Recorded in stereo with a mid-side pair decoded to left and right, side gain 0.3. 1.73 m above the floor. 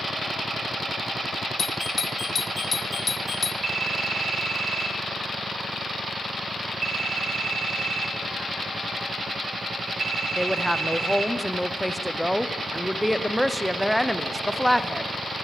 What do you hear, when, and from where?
1.6 s a doorbell: 45° left, 0.6 m
3.6 s a phone ringing: 65° right, 1.9 m
10.4 s a woman speaking: 5° right, 0.7 m